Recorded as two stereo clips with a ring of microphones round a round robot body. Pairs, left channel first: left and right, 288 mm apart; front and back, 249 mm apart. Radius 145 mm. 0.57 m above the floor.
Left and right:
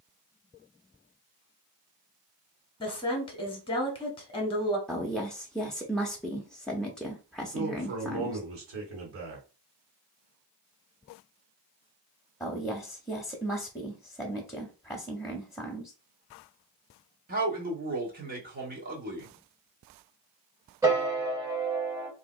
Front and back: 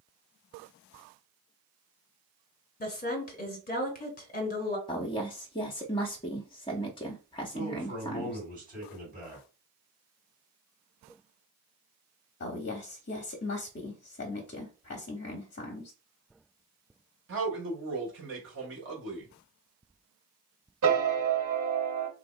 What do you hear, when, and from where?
2.8 s a woman speaking: 25° left, 1.0 m
4.9 s a woman speaking: 5° left, 0.6 m
7.5 s a man speaking: 125° right, 2 m
12.4 s a woman speaking: 15° left, 0.7 m
17.3 s a man speaking: 145° right, 1.3 m
20.8 s a piano: 170° right, 1.1 m